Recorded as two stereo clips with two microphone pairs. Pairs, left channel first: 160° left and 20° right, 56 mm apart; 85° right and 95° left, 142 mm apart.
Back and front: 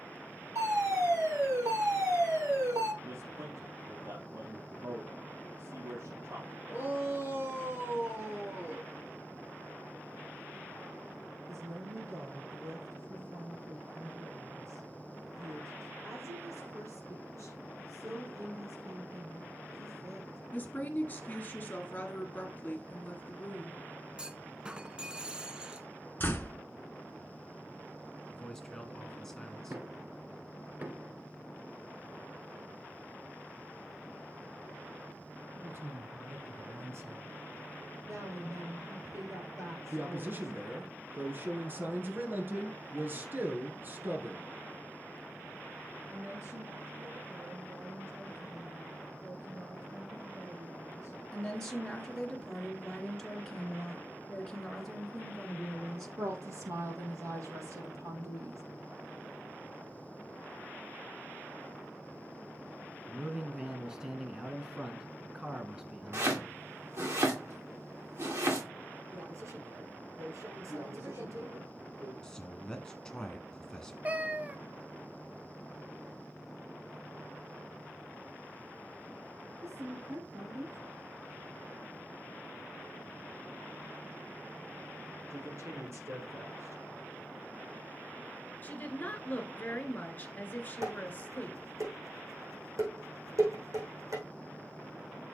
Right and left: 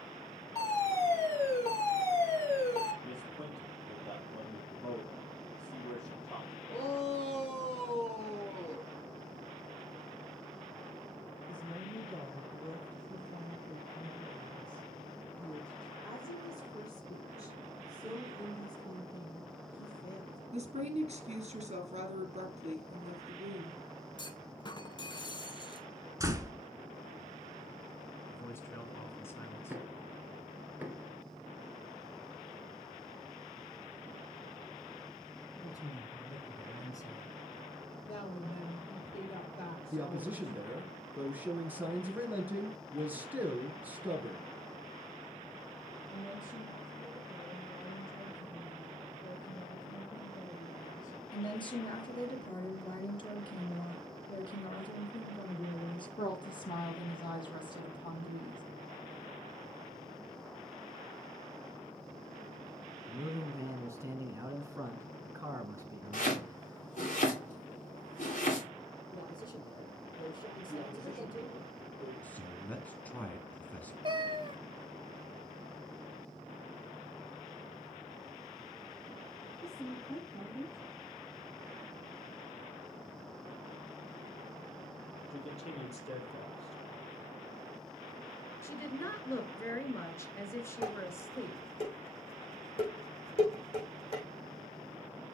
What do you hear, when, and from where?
0.6 s a fire alarm: 20° right, 5.5 m
3.0 s a man speaking: straight ahead, 4 m
6.7 s a shout: 55° right, 3 m
11.5 s a woman speaking: 5° right, 2.5 m
16.0 s a woman speaking: 25° right, 3.5 m
20.5 s a woman speaking: 110° left, 2.5 m
24.2 s a clunk: 75° right, 0.6 m
26.2 s a door slam: 145° left, 1.0 m
28.3 s a man speaking: 125° right, 1.6 m
29.7 s knocking: 25° left, 1.2 m
35.5 s a man speaking: 25° right, 2 m
38.1 s a woman speaking: 40° right, 4 m
39.9 s a man speaking: 20° left, 1.8 m
46.1 s a woman speaking: 30° right, 3 m
51.3 s a woman speaking: 120° right, 2 m
56.2 s a woman speaking: 30° right, 3.5 m
63.1 s a man speaking: 45° left, 1.3 m
66.1 s chopping: 55° right, 2.5 m
69.1 s a man speaking: 30° right, 2.5 m
70.7 s a man speaking: straight ahead, 3 m
72.2 s a man speaking: 140° right, 1.6 m
74.0 s a cat meowing: 45° left, 0.6 m
79.6 s a woman speaking: 20° right, 3.5 m
85.3 s a man speaking: 45° right, 3 m
88.6 s a woman speaking: 150° right, 1.5 m
90.8 s dishes clattering: 35° right, 4.5 m